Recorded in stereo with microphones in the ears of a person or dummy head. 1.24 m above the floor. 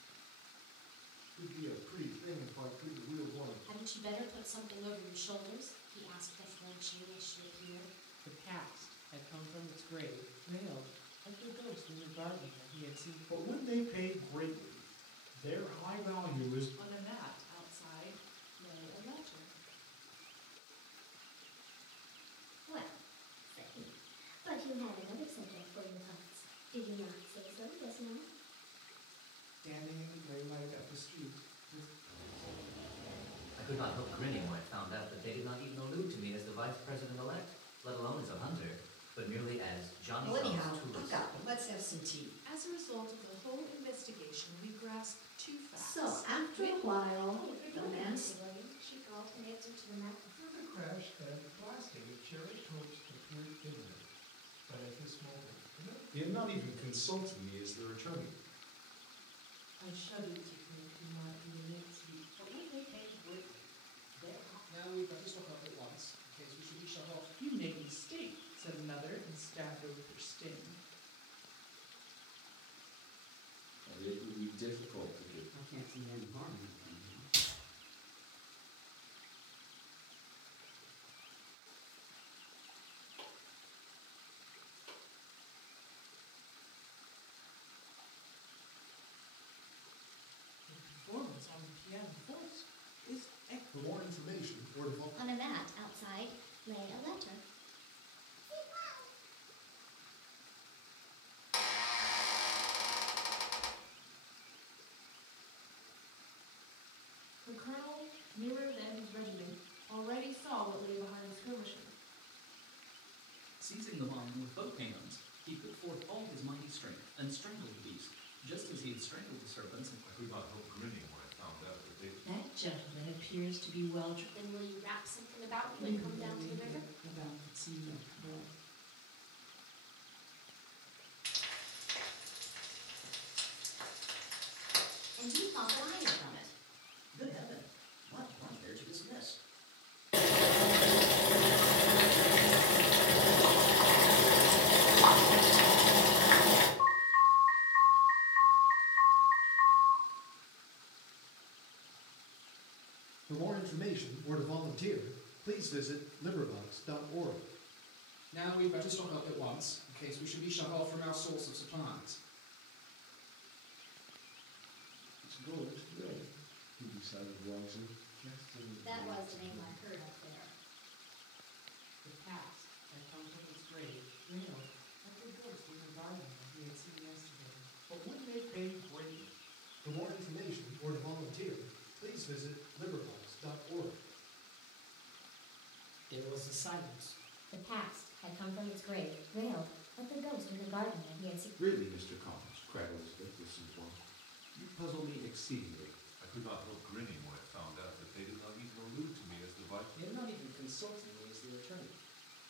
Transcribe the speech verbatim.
Would be a pretty thing if I couldn't wield one. Hadn't you better put something over your shoulders? He asked deferentially as she appeared. The past had come from its grave, veiled, like the ghost in the garden that he had seen. But when they paid greatly, their high value is on a mat outside lay a letter. Well, said he, but you had another subject for your thoughts. Did you not say so just now? Standing in the gray light of the street. I could not help grinning when I found out that they did not even allude to me as the vice president-elect, let alone as a hunter, but merely as Johnny Well, anyhow, look up and let's have some tea. As a result of the whole investigation, we grasped two facts. So, after a while, the man... She called in answer to the map. After the crash that blasted, we cherished hopes to clear dividend. But at this moment, he had not even consulted me as their attorney. I shuddered to think he might be the next week. But when they came with me, now we've got to stop up at once, in case we should be shut off. You make a mistake, said another, and stabbed her with her sting. Well, it would be difficult to do. I can't see any harm in it. On the piano force is for more information or to vote. On a mat outside lay a letter. The colonel, nearer than his regiment, already saw what lay behind the skirmishers. Seizing the lion with both hands, he put forth all his mighty strength and strangled the beast, just as he had strangled the serpents. I could not help grinning when I found out that they... That gentleman appears to be well... Then will you wrap something about you and come down to the river? About the sea of blood. And you thought that I had done it. Good heaven, what was there to dismiss? For more information or to volunteer, please visit librivox dot org. Now we'd better stock up at once, in case we should be shut off from our source of supplies. It's good, good, he decided wisely. That was the name I heard up there. The past had come from its grave, real, like the ghost in the garden that we had seen yesterday. But when they paid greatly. For more information or to volunteer, please visit librivox dot org. There was a silence. The past had come from its grave, veiled, like the ghost in the garden that he had seen. Really, Mister Collins, cried Elizabeth, this is one. You puzzle me exceedingly. I could not help grinning when I found out that they did not even allude to me as the vice. They had not even consulted me as their attorney.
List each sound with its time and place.
1.4 s a man speaking: 65° right (ahead or behind), 1.0 m
3.7 s a woman speaking: 85° right, 1.1 m
8.2 s a woman speaking: centre (ahead or behind), 0.6 m
13.3 s a man speaking: 60° left (ahead or behind), 0.9 m
16.8 s a woman speaking: 85° left, 0.6 m
22.7 s a woman speaking: 65° right (ahead or behind), 1.0 m
29.6 s a woman speaking: 35° right (ahead or behind), 0.9 m
32.0 s footsteps: 20° left (ahead or behind), 1.8 m
33.6 s a man speaking: 20° left (ahead or behind), 1.2 m
40.2 s a woman speaking: 45° right (ahead or behind), 1.2 m
42.5 s a woman speaking: 75° right (ahead or behind), 0.7 m
45.8 s a woman speaking: 55° right (ahead or behind), 0.8 m
47.3 s a woman speaking: 50° right (ahead or behind), 1.0 m
50.2 s a man speaking: 15° right (ahead or behind), 1.7 m
56.1 s a man speaking: 45° right (ahead or behind), 1.0 m
59.8 s a woman speaking: 80° right, 1.0 m
62.4 s a man speaking: 30° left (ahead or behind), 1.4 m
64.7 s a man speaking: 20° right (ahead or behind), 0.6 m
67.4 s a woman speaking: 5° left (ahead or behind), 0.9 m
73.9 s a man speaking: 15° left (ahead or behind), 0.6 m
75.5 s a man speaking: 40° right (ahead or behind), 0.6 m
77.3 s a splash: 35° right (ahead or behind), 0.6 m
83.2 s chopping: 20° right (ahead or behind), 1.1 m
90.7 s a woman speaking: 65° left (ahead or behind), 0.5 m
93.7 s a man speaking: 80° left, 0.6 m
95.2 s a woman speaking: 45° right (ahead or behind), 0.6 m
98.4 s a child speaking: 10° right (ahead or behind), 1.6 m
101.5 s a squeak: 60° left (ahead or behind), 0.6 m
107.5 s a woman speaking: 5° right (ahead or behind), 1.6 m
113.6 s a man speaking: 55° right (ahead or behind), 0.8 m
120.0 s a man speaking: 25° left (ahead or behind), 0.7 m
122.2 s a woman speaking: 15° left (ahead or behind), 1.0 m
124.3 s a woman speaking: 10° right (ahead or behind), 1.4 m
125.8 s a woman speaking: 50° right (ahead or behind), 0.7 m
131.2 s frying: 45° right (ahead or behind), 1.3 m
135.2 s a woman speaking: 45° right (ahead or behind), 1.1 m
137.1 s a man speaking: 45° right (ahead or behind), 0.9 m
140.1 s boiling: 40° left (ahead or behind), 0.5 m
146.8 s an alarm: 50° left (ahead or behind), 0.7 m
153.3 s a man speaking: 10° left (ahead or behind), 0.7 m
158.3 s a man speaking: 55° left (ahead or behind), 0.5 m
165.2 s a man speaking: 30° right (ahead or behind), 0.5 m
168.8 s a woman speaking: 15° right (ahead or behind), 1.4 m
172.0 s a woman speaking: 40° right (ahead or behind), 0.9 m
177.9 s a man speaking: centre (ahead or behind), 0.8 m
179.8 s a man speaking: 10° right (ahead or behind), 1.4 m
186.1 s a man speaking: 35° right (ahead or behind), 0.5 m
187.5 s a woman speaking: 20° left (ahead or behind), 0.6 m
191.6 s a man speaking: 40° left (ahead or behind), 1.5 m
196.2 s a man speaking: 60° right (ahead or behind), 1.1 m
199.9 s a man speaking: 45° right (ahead or behind), 0.8 m